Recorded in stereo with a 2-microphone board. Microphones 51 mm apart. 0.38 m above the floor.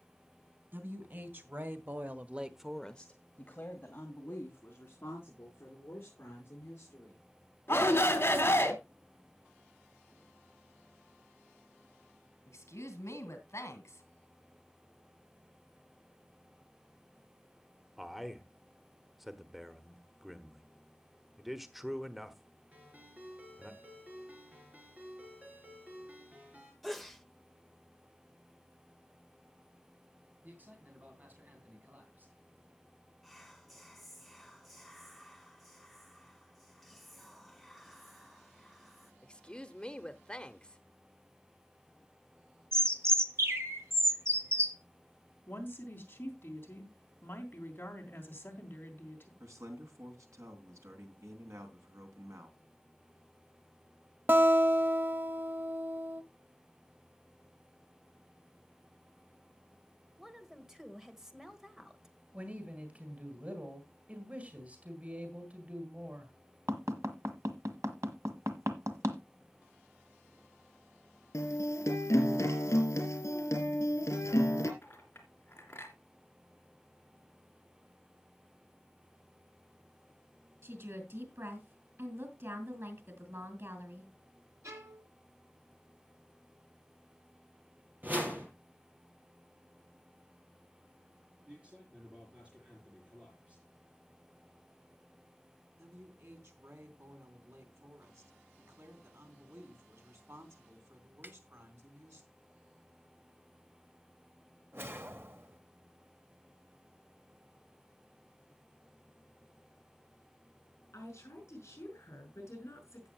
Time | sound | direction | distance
0.7 | a woman speaking | 45° right (ahead or behind) | 3 m
7.7 | a shout | 45° left (ahead or behind) | 3 m
12.5 | a woman speaking | 65° left (ahead or behind) | 2.5 m
18.0 | a man speaking | 5° right (ahead or behind) | 1.2 m
22.7 | a ringtone | 30° right (ahead or behind) | 4.5 m
26.8 | a sneeze | centre (ahead or behind) | 1.1 m
30.4 | a man speaking | 35° right (ahead or behind) | 3.5 m
33.2 | whispering | centre (ahead or behind) | 1.0 m
39.2 | a woman speaking | 15° left (ahead or behind) | 0.9 m
42.7 | a bird | 55° right (ahead or behind) | 1.4 m
45.5 | a woman speaking | 40° left (ahead or behind) | 3.5 m
49.4 | a man speaking | 75° right (ahead or behind) | 3 m
54.3 | a guitar | 40° right (ahead or behind) | 0.6 m
60.2 | a woman speaking | 10° right (ahead or behind) | 1.6 m
62.3 | a man speaking | 30° right (ahead or behind) | 2 m
66.7 | tapping | 70° right (ahead or behind) | 1.6 m
71.3 | a guitar | 75° left (ahead or behind) | 3 m
74.8 | a clink | 45° left (ahead or behind) | 3 m
80.6 | a woman speaking | 55° right (ahead or behind) | 3.5 m
84.6 | a violin | 80° right | 3 m
88.0 | a whoosh | 35° right (ahead or behind) | 5 m
91.4 | a man speaking | 20° right (ahead or behind) | 6 m
95.8 | a woman speaking | 65° right (ahead or behind) | 3 m
101.2 | a snare drum | 45° right (ahead or behind) | 1.1 m
104.7 | a whoosh | 50° right (ahead or behind) | 1.1 m
110.9 | a woman speaking | 60° left (ahead or behind) | 6 m